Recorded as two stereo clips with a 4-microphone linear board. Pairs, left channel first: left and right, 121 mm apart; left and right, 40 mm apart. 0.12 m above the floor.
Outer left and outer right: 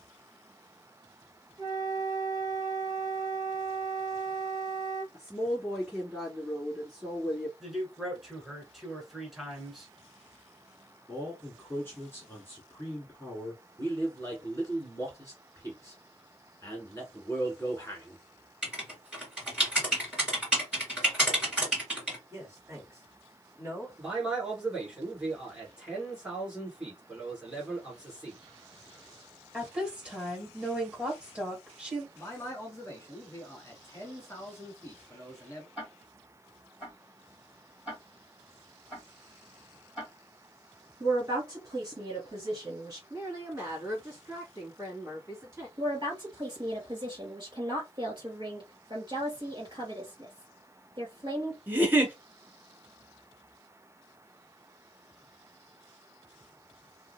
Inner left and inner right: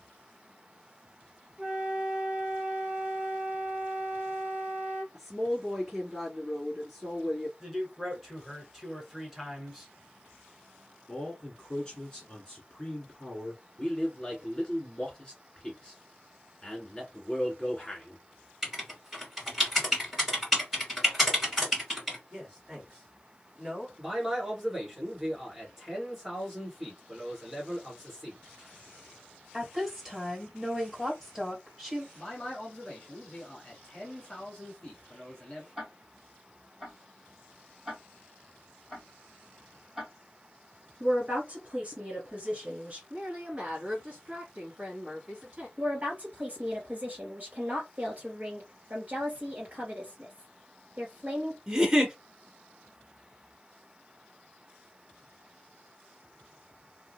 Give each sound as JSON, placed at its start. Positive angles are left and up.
{"t": 1.6, "sound": "a flute", "side_deg": -30, "distance_m": 0.7}
{"t": 5.1, "sound": "a woman speaking", "side_deg": 5, "distance_m": 2.0}
{"t": 7.6, "sound": "a man speaking", "side_deg": 0, "distance_m": 1.2}
{"t": 11.1, "sound": "a man speaking", "side_deg": 20, "distance_m": 1.4}
{"t": 13.8, "sound": "a man speaking", "side_deg": 25, "distance_m": 1.7}
{"t": 18.6, "sound": "writing", "side_deg": -5, "distance_m": 2.5}
{"t": 22.3, "sound": "a man speaking", "side_deg": -20, "distance_m": 1.9}
{"t": 24.0, "sound": "a man speaking", "side_deg": -5, "distance_m": 1.7}
{"t": 29.5, "sound": "a woman speaking", "side_deg": -10, "distance_m": 2.0}
{"t": 32.1, "sound": "a man speaking", "side_deg": 25, "distance_m": 1.3}
{"t": 35.8, "sound": "ticking", "side_deg": -5, "distance_m": 2.0}
{"t": 41.0, "sound": "a woman speaking", "side_deg": -30, "distance_m": 1.3}
{"t": 43.1, "sound": "a woman speaking", "side_deg": -25, "distance_m": 2.0}
{"t": 45.8, "sound": "a woman speaking", "side_deg": -40, "distance_m": 2.5}
{"t": 51.7, "sound": "a giggle", "side_deg": -15, "distance_m": 0.7}